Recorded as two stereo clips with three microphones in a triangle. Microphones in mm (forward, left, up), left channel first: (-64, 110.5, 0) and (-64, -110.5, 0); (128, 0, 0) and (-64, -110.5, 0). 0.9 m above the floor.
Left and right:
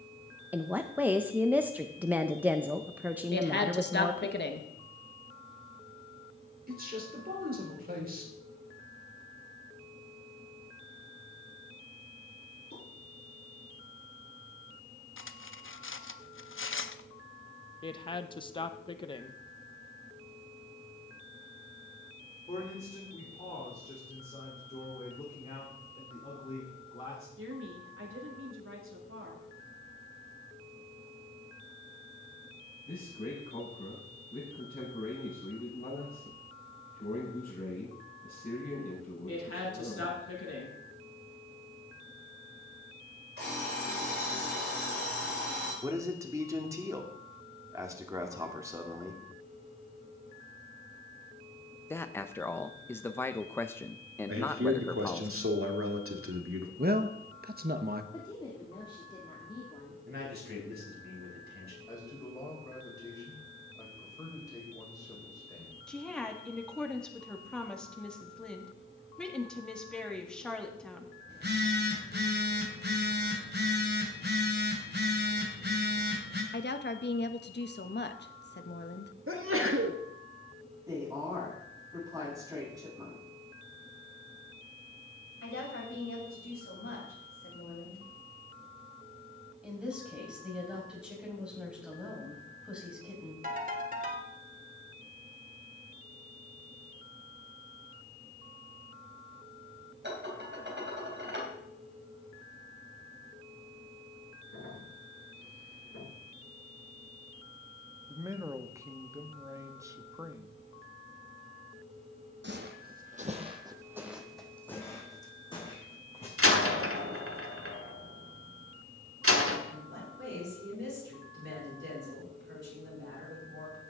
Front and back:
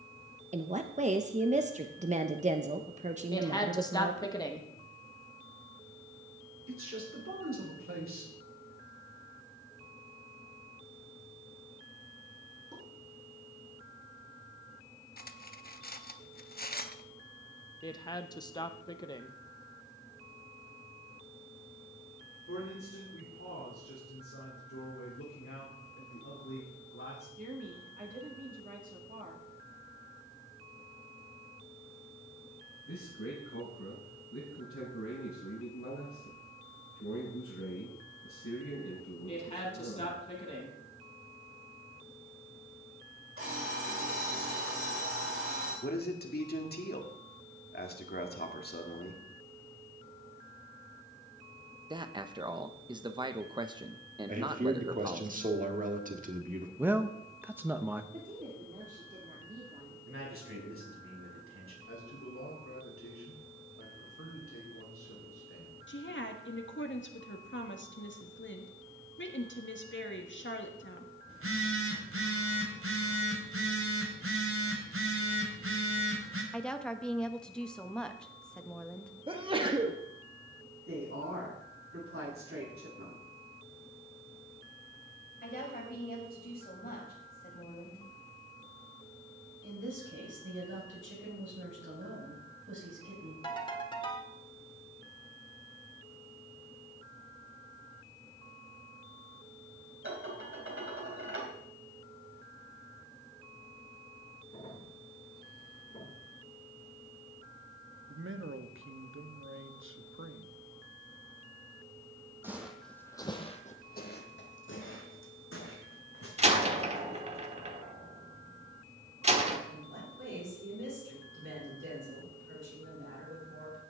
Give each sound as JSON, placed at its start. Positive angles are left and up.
{"t": 0.5, "sound": "a woman speaking", "azimuth_deg": -165, "distance_m": 0.8}
{"t": 3.3, "sound": "a woman speaking", "azimuth_deg": 95, "distance_m": 1.2}
{"t": 6.7, "sound": "a man speaking", "azimuth_deg": -135, "distance_m": 4.0}
{"t": 12.7, "sound": "a pop", "azimuth_deg": 135, "distance_m": 5.5}
{"t": 15.2, "sound": "cutlery clinking", "azimuth_deg": 70, "distance_m": 0.6}
{"t": 17.8, "sound": "a woman speaking", "azimuth_deg": 70, "distance_m": 0.7}
{"t": 22.5, "sound": "a man speaking", "azimuth_deg": 30, "distance_m": 3.0}
{"t": 27.4, "sound": "a woman speaking", "azimuth_deg": -100, "distance_m": 2.0}
{"t": 32.9, "sound": "a man speaking", "azimuth_deg": 40, "distance_m": 5.5}
{"t": 39.3, "sound": "a woman speaking", "azimuth_deg": 90, "distance_m": 7.5}
{"t": 43.4, "sound": "an alarm clock", "azimuth_deg": -130, "distance_m": 8.5}
{"t": 45.8, "sound": "a man speaking", "azimuth_deg": -15, "distance_m": 1.9}
{"t": 51.9, "sound": "a man speaking", "azimuth_deg": 160, "distance_m": 0.7}
{"t": 54.3, "sound": "a man speaking", "azimuth_deg": -95, "distance_m": 1.7}
{"t": 56.8, "sound": "a man speaking", "azimuth_deg": -70, "distance_m": 0.8}
{"t": 58.1, "sound": "a woman speaking", "azimuth_deg": 160, "distance_m": 2.5}
{"t": 60.1, "sound": "a man speaking", "azimuth_deg": -135, "distance_m": 6.5}
{"t": 61.9, "sound": "a man speaking", "azimuth_deg": 15, "distance_m": 3.5}
{"t": 65.9, "sound": "a woman speaking", "azimuth_deg": 5, "distance_m": 1.6}
{"t": 71.3, "sound": "a phone buzzing", "azimuth_deg": -130, "distance_m": 2.5}
{"t": 76.5, "sound": "a woman speaking", "azimuth_deg": 115, "distance_m": 1.1}
{"t": 79.3, "sound": "a sneeze", "azimuth_deg": -85, "distance_m": 1.2}
{"t": 80.9, "sound": "a woman speaking", "azimuth_deg": -165, "distance_m": 7.5}
{"t": 85.4, "sound": "a woman speaking", "azimuth_deg": 75, "distance_m": 6.0}
{"t": 89.6, "sound": "a woman speaking", "azimuth_deg": -175, "distance_m": 5.0}
{"t": 93.4, "sound": "a ringtone", "azimuth_deg": -40, "distance_m": 2.0}
{"t": 100.0, "sound": "dishes clattering", "azimuth_deg": -125, "distance_m": 3.5}
{"t": 104.5, "sound": "a crack", "azimuth_deg": 95, "distance_m": 8.0}
{"t": 108.1, "sound": "a man speaking", "azimuth_deg": -165, "distance_m": 1.1}
{"t": 112.4, "sound": "footsteps", "azimuth_deg": -70, "distance_m": 1.8}
{"t": 116.4, "sound": "a door slam", "azimuth_deg": -90, "distance_m": 1.4}
{"t": 119.7, "sound": "a woman speaking", "azimuth_deg": -120, "distance_m": 8.5}